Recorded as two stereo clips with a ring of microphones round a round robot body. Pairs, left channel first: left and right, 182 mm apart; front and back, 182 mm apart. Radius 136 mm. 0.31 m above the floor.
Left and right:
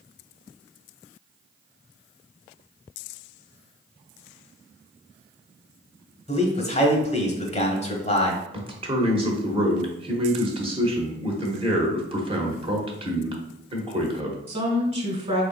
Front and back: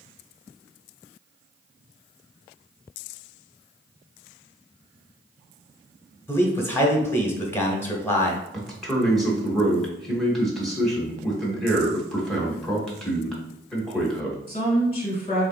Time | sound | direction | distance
6.3 | a man speaking | 70° left | 1.0 m
8.5 | a man speaking | 85° right | 0.9 m
14.5 | a woman speaking | 50° right | 1.6 m